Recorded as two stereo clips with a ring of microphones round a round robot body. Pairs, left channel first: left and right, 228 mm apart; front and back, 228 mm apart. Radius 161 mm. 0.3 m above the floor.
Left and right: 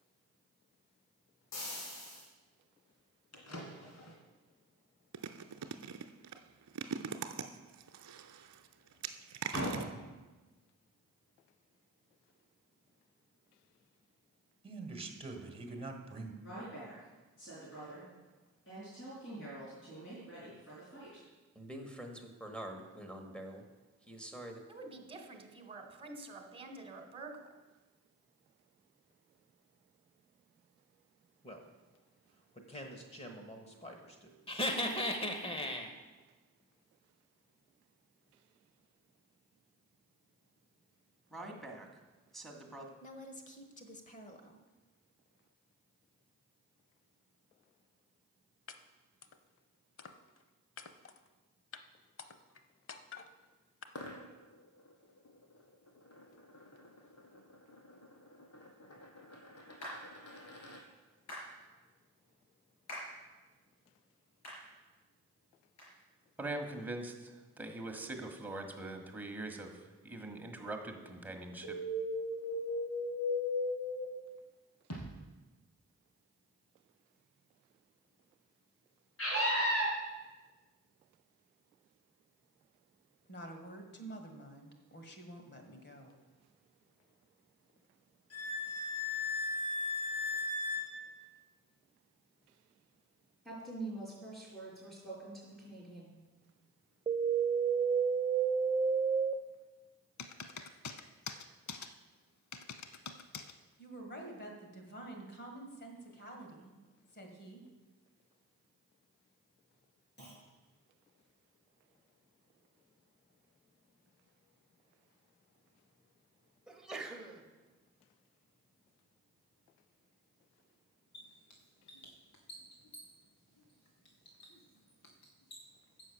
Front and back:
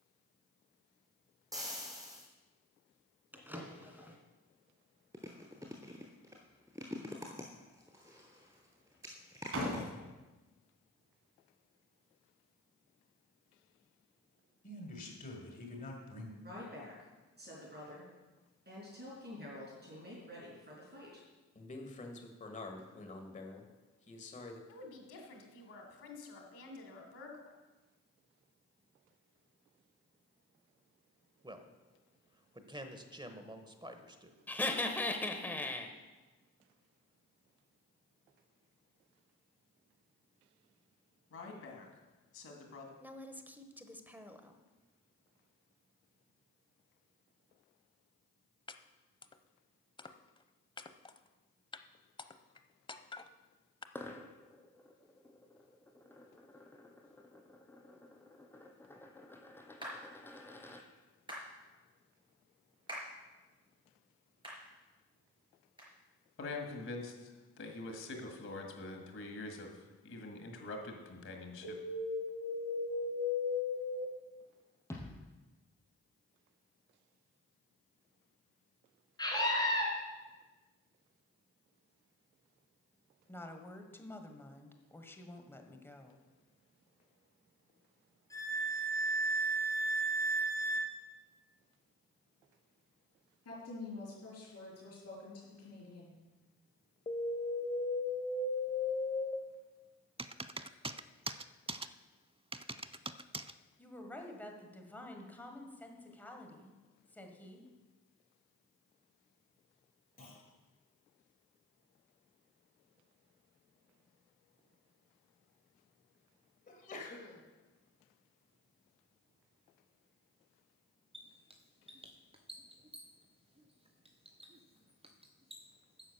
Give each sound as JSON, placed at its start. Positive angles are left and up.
{"t": 1.5, "sound": "frying", "azimuth_deg": 105, "distance_m": 3.0}
{"t": 3.3, "sound": "a drawer", "azimuth_deg": 100, "distance_m": 2.0}
{"t": 5.1, "sound": "chewing", "azimuth_deg": -100, "distance_m": 0.7}
{"t": 9.5, "sound": "a door slam", "azimuth_deg": 160, "distance_m": 2.5}
{"t": 14.6, "sound": "a man speaking", "azimuth_deg": -35, "distance_m": 1.8}
{"t": 16.4, "sound": "a woman speaking", "azimuth_deg": 140, "distance_m": 5.0}
{"t": 21.6, "sound": "a man speaking", "azimuth_deg": 10, "distance_m": 1.6}
{"t": 24.7, "sound": "a woman speaking", "azimuth_deg": -25, "distance_m": 2.0}
{"t": 31.4, "sound": "a man speaking", "azimuth_deg": 130, "distance_m": 1.1}
{"t": 34.5, "sound": "laughter", "azimuth_deg": 70, "distance_m": 0.9}
{"t": 41.3, "sound": "a woman speaking", "azimuth_deg": 0, "distance_m": 2.5}
{"t": 43.0, "sound": "a woman speaking", "azimuth_deg": 105, "distance_m": 1.0}
{"t": 48.7, "sound": "chopping", "azimuth_deg": 70, "distance_m": 0.7}
{"t": 54.0, "sound": "a dropped coin", "azimuth_deg": 80, "distance_m": 1.8}
{"t": 59.8, "sound": "a clap", "azimuth_deg": 110, "distance_m": 5.0}
{"t": 66.4, "sound": "a man speaking", "azimuth_deg": -10, "distance_m": 1.7}
{"t": 71.6, "sound": "an alarm", "azimuth_deg": 125, "distance_m": 3.0}
{"t": 74.9, "sound": "a thud", "azimuth_deg": 80, "distance_m": 3.5}
{"t": 79.2, "sound": "a scream", "azimuth_deg": 70, "distance_m": 4.0}
{"t": 83.3, "sound": "a woman speaking", "azimuth_deg": 75, "distance_m": 1.5}
{"t": 88.3, "sound": "a violin", "azimuth_deg": 75, "distance_m": 4.0}
{"t": 93.5, "sound": "a woman speaking", "azimuth_deg": 5, "distance_m": 5.0}
{"t": 97.1, "sound": "an alarm", "azimuth_deg": -50, "distance_m": 0.7}
{"t": 100.2, "sound": "typing on a keyboard", "azimuth_deg": 110, "distance_m": 0.6}
{"t": 103.8, "sound": "a woman speaking", "azimuth_deg": 80, "distance_m": 1.9}
{"t": 110.2, "sound": "a clunk", "azimuth_deg": 50, "distance_m": 4.5}
{"t": 116.7, "sound": "a sneeze", "azimuth_deg": -5, "distance_m": 1.7}
{"t": 121.1, "sound": "a squeak", "azimuth_deg": 115, "distance_m": 2.0}